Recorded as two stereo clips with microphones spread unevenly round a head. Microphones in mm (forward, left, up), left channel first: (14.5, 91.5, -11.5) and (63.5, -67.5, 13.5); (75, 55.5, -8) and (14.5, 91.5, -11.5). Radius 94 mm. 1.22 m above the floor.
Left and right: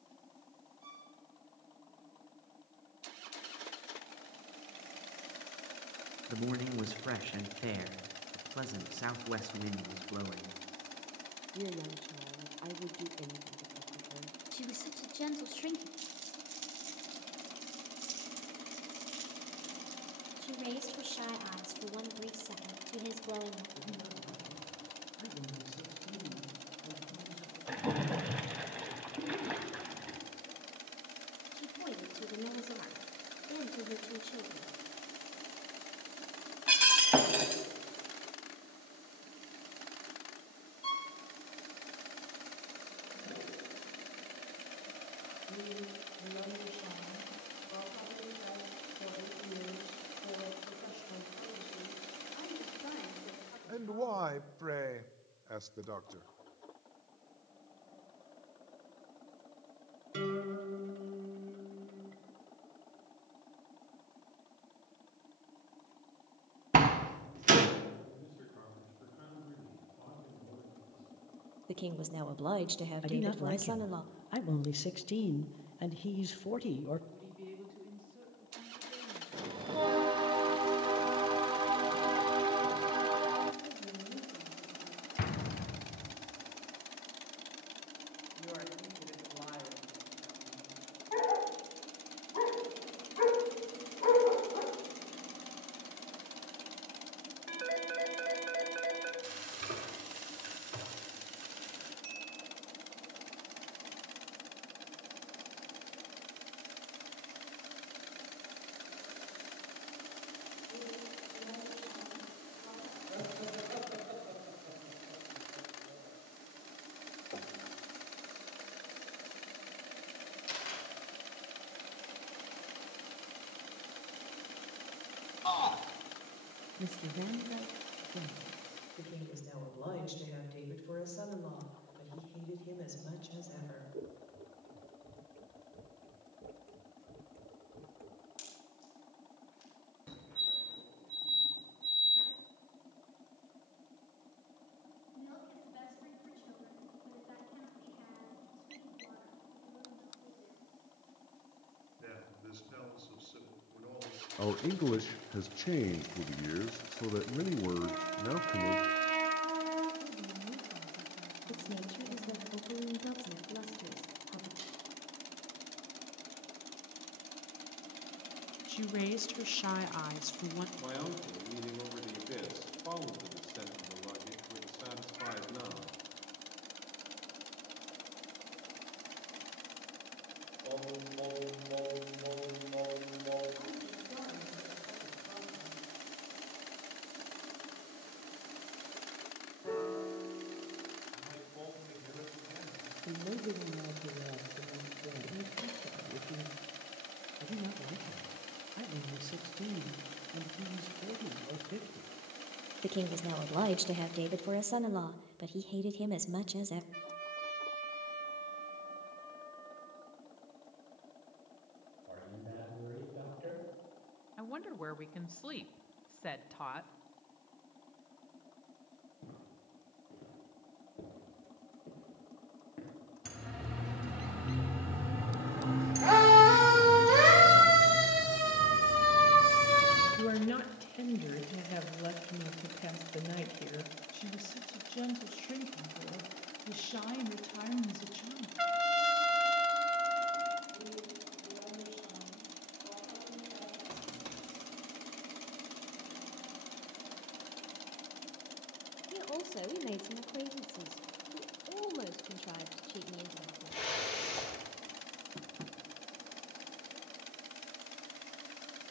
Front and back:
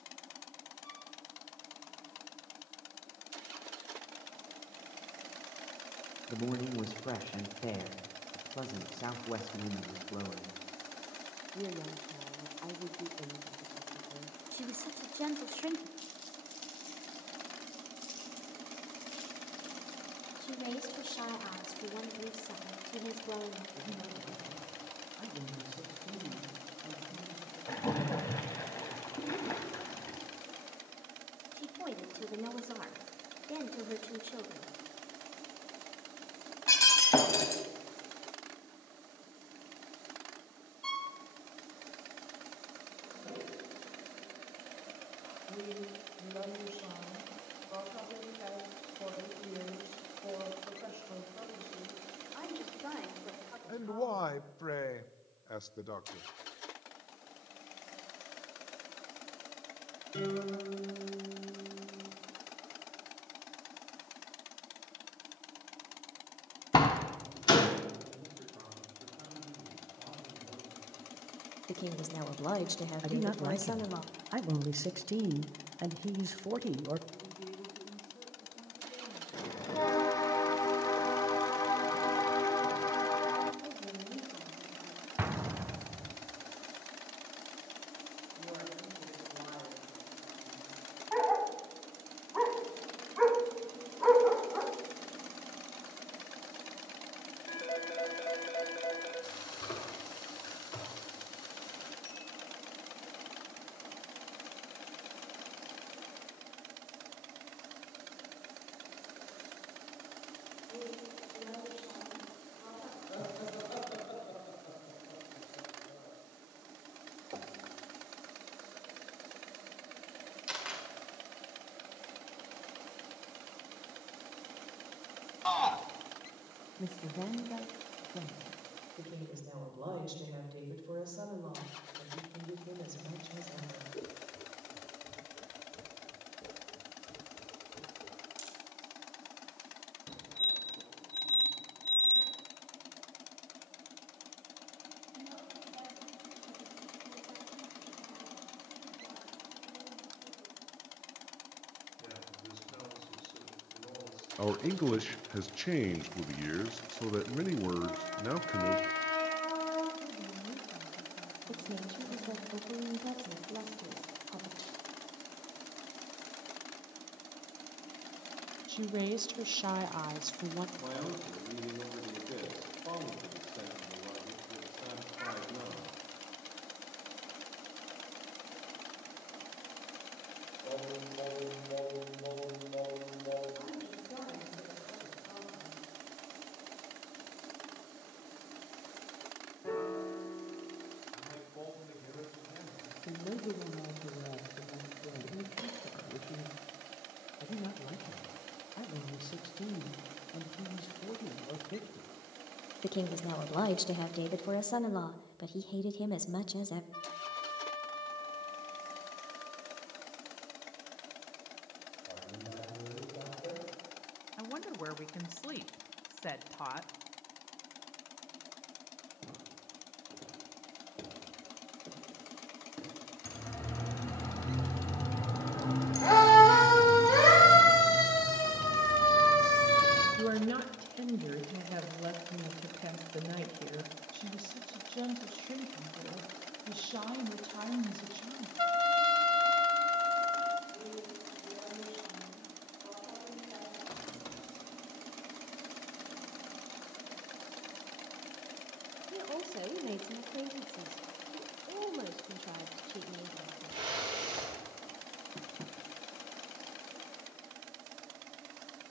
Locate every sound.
0.8 s a violin: 5° left, 9.5 m
6.3 s a man speaking: 85° right, 1.0 m
11.5 s a woman speaking: 135° right, 0.5 m
14.5 s a woman speaking: 100° left, 0.8 m
16.0 s crumpling: 60° right, 1.7 m
20.4 s a woman speaking: 20° right, 2.0 m
23.8 s a man speaking: 90° left, 2.5 m
27.7 s a splash: 5° left, 2.5 m
31.5 s a woman speaking: 90° left, 2 m
36.7 s breaking glass: 5° left, 3 m
40.8 s a violin: 50° left, 4.5 m
43.0 s a toilet flushing: 110° left, 8 m
45.5 s a woman speaking: 100° left, 5 m
52.3 s a woman speaking: 75° left, 3.5 m
53.7 s a man speaking: straight ahead, 0.6 m
60.1 s a guitar: 70° right, 2.5 m
66.7 s a door slam: 35° right, 1.6 m
68.1 s a man speaking: 120° left, 6 m
71.7 s a woman speaking: 15° right, 0.8 m
73.0 s a man speaking: 130° left, 0.6 m
77.1 s a woman speaking: 10° left, 3 m
79.3 s a bell: 10° right, 0.7 m
83.6 s a woman speaking: 60° left, 3 m
85.2 s an explosion: 95° left, 0.7 m
88.4 s a man speaking: 170° left, 3 m
91.1 s a dog barking: 65° left, 2.5 m
97.5 s a phone ringing: 50° right, 2 m
99.2 s frying: 40° right, 3.5 m
102.0 s a bell: 15° right, 6 m
110.7 s a woman speaking: 75° left, 6 m
113.1 s laughter: 40° right, 8 m
117.3 s dripping: 155° left, 1.4 m
120.5 s a camera shutter: 75° left, 4.5 m
125.5 s a shout: 50° left, 1.8 m
126.8 s a woman speaking: 110° right, 0.7 m
129.0 s a woman speaking: 145° left, 4.5 m
133.9 s scissors: 50° right, 0.7 m
138.4 s a pop: 115° left, 7 m
140.1 s a fire alarm: 30° left, 8.5 m
145.2 s a woman speaking: 140° left, 6.5 m
152.0 s a man speaking: 55° right, 3.5 m
154.4 s a man speaking: 70° left, 0.5 m
157.8 s a trumpet: 25° right, 3.5 m
160.0 s a woman speaking: 40° right, 1.2 m
161.5 s a woman speaking: 140° left, 1.7 m
164.6 s a snare drum: 25° right, 5 m
168.7 s a woman speaking: 130° left, 0.5 m
170.8 s a man speaking: 160° right, 1.4 m
175.2 s a child speaking: 60° left, 6.5 m
180.6 s singing: 30° right, 9.5 m
183.6 s a woman speaking: 5° left, 6 m
189.6 s a piano: 25° left, 0.7 m
191.1 s a man speaking: 10° left, 6.5 m
193.1 s a woman speaking: 15° right, 1.5 m
195.6 s a dropped coin: 175° right, 1.2 m
197.4 s a man speaking: 30° right, 1.3 m
202.8 s a woman speaking: 15° right, 0.8 m
206.9 s a trumpet: 35° right, 7.5 m
212.1 s a man speaking: 35° right, 6.5 m
214.4 s a woman speaking: 25° left, 0.8 m
219.2 s footsteps: 85° left, 6 m; by 222.9 s 65° left, 6.5 m
223.2 s a siren: 20° left, 4.5 m; by 230.1 s 15° right, 7 m
230.2 s a woman speaking: 170° left, 1.0 m
234.1 s a woman speaking: 160° left, 1.4 m
238.6 s a trumpet: 160° right, 0.7 m
240.7 s a woman speaking: 85° left, 8.5 m
243.9 s writing: 30° right, 4 m
249.1 s a woman speaking: 175° left, 0.6 m
253.7 s a whoosh: 170° left, 2.5 m
255.3 s tapping: 145° right, 0.8 m